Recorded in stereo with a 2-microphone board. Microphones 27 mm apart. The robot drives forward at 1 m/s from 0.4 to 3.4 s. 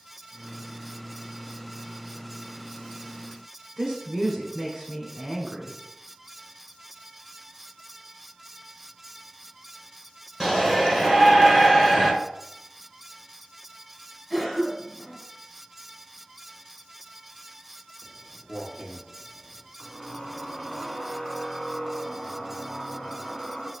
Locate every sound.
3.8 s a woman speaking: 20° right (ahead or behind), 1.2 m
10.4 s a shout: 5° right (ahead or behind), 1.6 m
14.3 s a cough: 5° right (ahead or behind), 1.4 m
18.0 s footsteps: 10° right (ahead or behind), 1.6 m; by 19.7 s 85° right, 1.8 m
19.8 s a squeak: 15° left (ahead or behind), 0.9 m